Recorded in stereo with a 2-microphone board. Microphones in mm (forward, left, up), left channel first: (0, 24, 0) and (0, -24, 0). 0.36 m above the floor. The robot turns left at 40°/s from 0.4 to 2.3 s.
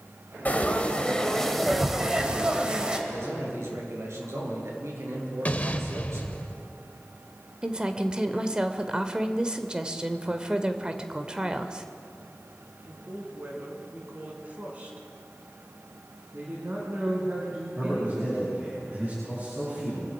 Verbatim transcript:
Hence, I content myself with offering this suggestion for further practical trials. In cold weather, we call it frost. They did not know how to do anything. Herbert was dead, and his pulse so feeble.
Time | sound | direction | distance
0.5 | frying | 45° left | 1.5 m
3.1 | a man speaking | 70° right (ahead or behind) | 5.5 m
5.5 | an explosion | 35° left (ahead or behind) | 1.0 m
7.6 | a woman speaking | 20° right (ahead or behind) | 0.9 m
12.8 | a woman speaking | 35° right (ahead or behind) | 3.5 m
16.3 | a woman speaking | 50° right (ahead or behind) | 3.5 m
17.8 | a man speaking | 40° right (ahead or behind) | 7 m